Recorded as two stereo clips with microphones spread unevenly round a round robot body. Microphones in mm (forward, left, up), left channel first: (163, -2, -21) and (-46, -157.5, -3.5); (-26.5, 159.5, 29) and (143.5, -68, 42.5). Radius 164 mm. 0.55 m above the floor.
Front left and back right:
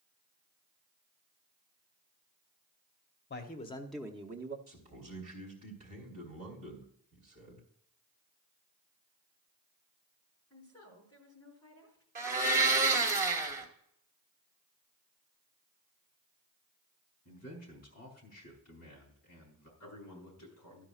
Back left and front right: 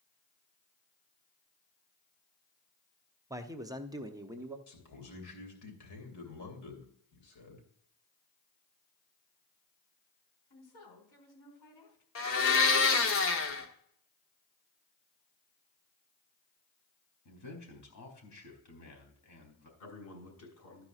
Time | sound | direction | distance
3.3 | a man speaking | 25° left | 1.0 m
4.7 | a man speaking | 150° left | 3 m
10.5 | a woman speaking | 115° left | 4.5 m
12.2 | a blender | 155° left | 1.4 m
17.2 | a man speaking | 100° left | 3.5 m
19.8 | a man speaking | 85° left | 6.5 m